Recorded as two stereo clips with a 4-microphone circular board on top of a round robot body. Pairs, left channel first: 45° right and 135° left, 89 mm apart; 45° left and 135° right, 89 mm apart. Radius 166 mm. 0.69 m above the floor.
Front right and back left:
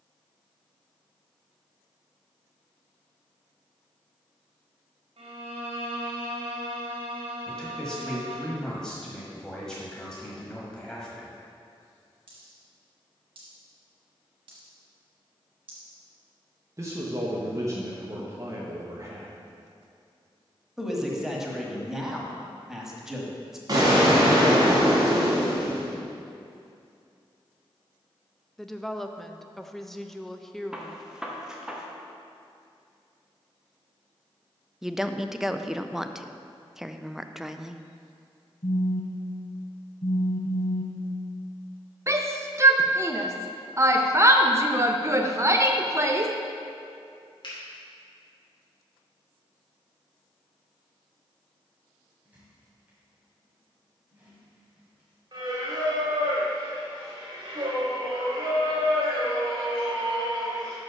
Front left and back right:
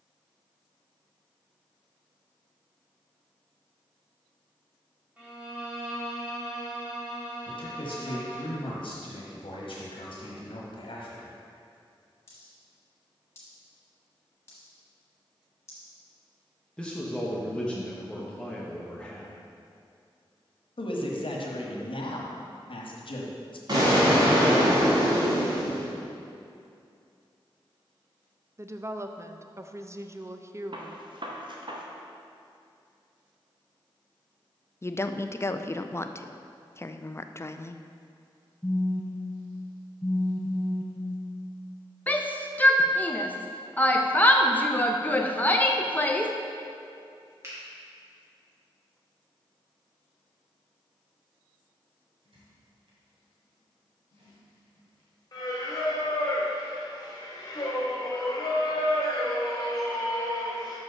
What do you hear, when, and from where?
5.2 s a violin: 145° left, 2 m
7.5 s a man speaking: 35° left, 1.4 m
12.3 s a dropped coin: 105° left, 1.0 m
16.8 s a man speaking: 115° left, 1.3 m
20.8 s a man speaking: 50° left, 1.3 m
23.7 s an explosion: 175° right, 2 m
28.6 s a woman speaking: 130° right, 0.6 m
30.7 s a gunshot: 145° right, 1.1 m
34.8 s a woman speaking: 55° left, 0.5 m
38.6 s a phone buzzing: 45° right, 0.7 m
42.1 s a shout: 105° left, 0.7 m
47.4 s a finger snap: 75° right, 2.5 m
52.2 s a squeak: 150° right, 2 m
55.3 s singing: 95° left, 1.2 m